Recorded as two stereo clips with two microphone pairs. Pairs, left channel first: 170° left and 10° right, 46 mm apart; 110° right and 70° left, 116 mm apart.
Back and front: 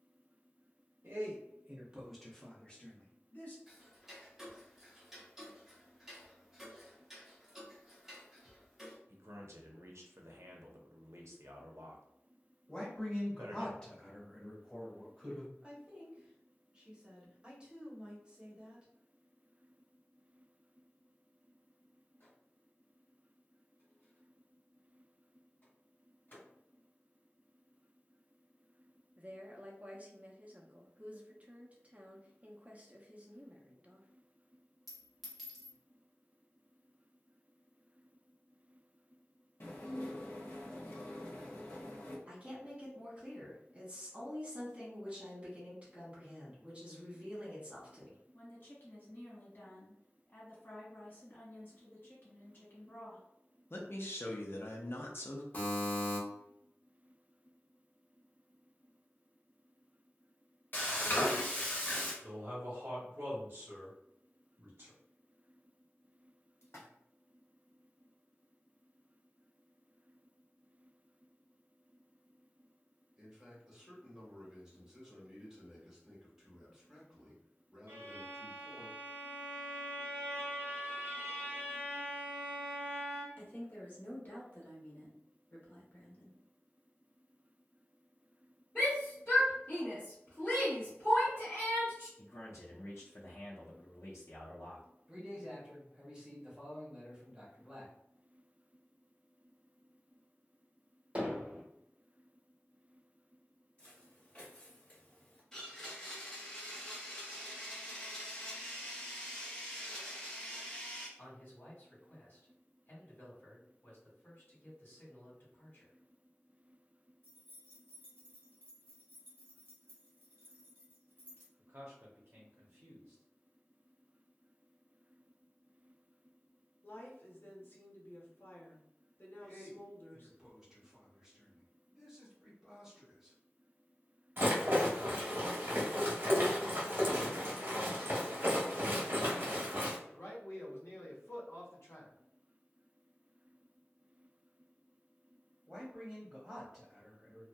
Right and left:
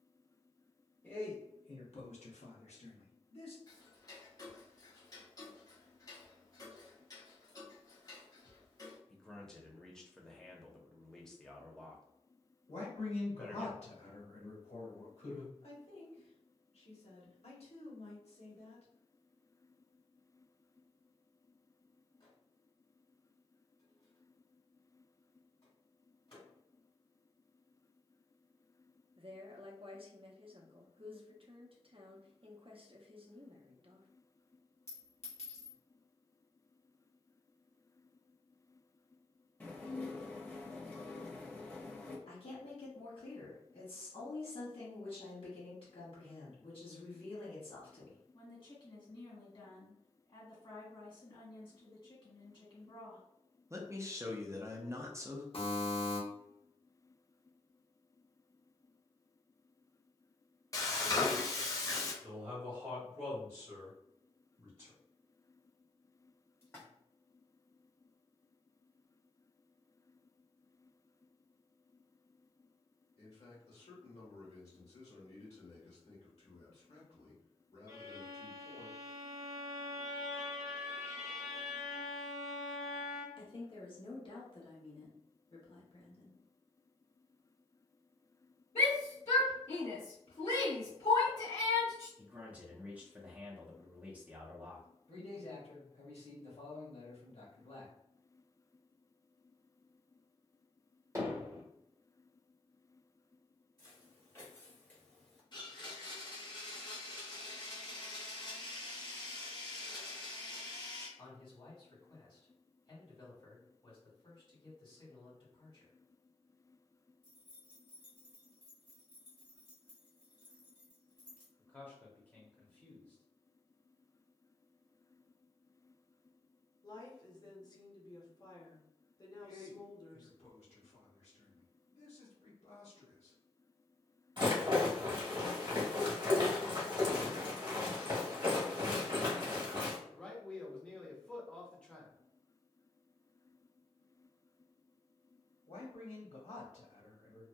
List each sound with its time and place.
1.0 s a man speaking: 35° right, 0.7 m; by 3.6 s 140° right, 1.1 m
3.7 s ticking: 85° right, 0.8 m
9.1 s a man speaking: 20° right, 0.6 m
12.7 s a man speaking: 120° right, 1.3 m
15.6 s a woman speaking: 85° right, 1.0 m
22.2 s a microwave: 150° right, 1.5 m
29.2 s a woman speaking: 40° left, 0.6 m
34.9 s a clink: 100° right, 1.1 m
39.6 s dishes clattering: straight behind, 1.0 m
42.3 s a woman speaking: 80° right, 1.2 m
48.3 s a woman speaking: 155° right, 1.6 m
53.7 s a man speaking: 135° left, 0.5 m
55.5 s a buzzer: 145° right, 0.9 m
60.7 s frying: 160° right, 0.6 m
62.2 s a man speaking: 20° left, 1.0 m
66.6 s a splash: 175° right, 0.9 m
73.2 s a man speaking: 95° right, 1.1 m
77.9 s a violin: 15° left, 0.6 m
83.4 s a woman speaking: 150° right, 1.0 m
88.8 s a shout: 130° right, 1.1 m
92.2 s a man speaking: 150° left, 0.5 m
95.1 s a man speaking: 85° right, 1.1 m
101.2 s hammering: 35° left, 1.3 m
103.8 s footsteps: 140° right, 1.7 m; by 105.4 s 165° left, 1.4 m
105.5 s a blender: 120° right, 0.9 m
111.2 s a man speaking: 150° right, 1.5 m
117.2 s keys jangling: 145° right, 1.5 m
121.6 s a man speaking: 35° right, 0.6 m
126.8 s a woman speaking: 160° right, 0.7 m
129.4 s a man speaking: 95° right, 1.2 m
134.4 s a rattle: 25° left, 1.0 m
140.1 s a man speaking: 170° left, 0.8 m
145.7 s a man speaking: 100° right, 1.3 m